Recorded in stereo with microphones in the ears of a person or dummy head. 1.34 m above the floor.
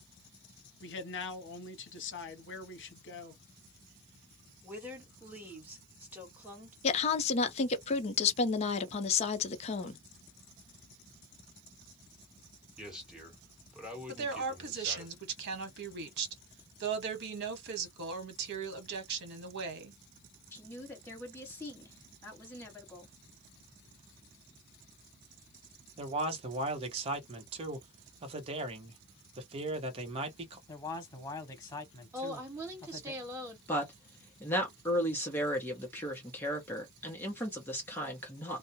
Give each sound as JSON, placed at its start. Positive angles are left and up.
{"t": 0.8, "sound": "a man speaking", "side_deg": 55, "distance_m": 0.8}
{"t": 4.6, "sound": "a woman speaking", "side_deg": -10, "distance_m": 1.3}
{"t": 6.8, "sound": "a woman speaking", "side_deg": 35, "distance_m": 0.6}
{"t": 12.8, "sound": "a man speaking", "side_deg": -5, "distance_m": 1.3}
{"t": 14.1, "sound": "a woman speaking", "side_deg": -60, "distance_m": 1.2}
{"t": 20.5, "sound": "a woman speaking", "side_deg": 15, "distance_m": 1.4}
{"t": 26.0, "sound": "a man speaking", "side_deg": -30, "distance_m": 0.9}
{"t": 30.7, "sound": "a man speaking", "side_deg": 15, "distance_m": 0.6}
{"t": 32.1, "sound": "a woman speaking", "side_deg": -15, "distance_m": 1.4}
{"t": 33.7, "sound": "a woman speaking", "side_deg": 15, "distance_m": 0.7}